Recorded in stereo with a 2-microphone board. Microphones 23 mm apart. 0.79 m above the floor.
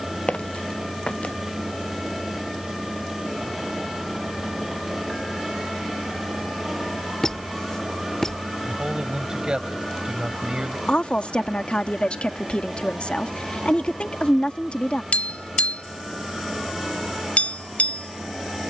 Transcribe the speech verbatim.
Awful, Stepan Arkadyevitch kept repeating to himself, and he could think of nothing to be done.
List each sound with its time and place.
0.3 s footsteps: 60° left (ahead or behind); by 1.3 s 65° left (ahead or behind)
7.2 s a squeak: 20° left (ahead or behind)
8.6 s a man speaking: 35° right (ahead or behind)
10.9 s a woman speaking: 55° left (ahead or behind)
15.1 s tapping: 70° left (ahead or behind)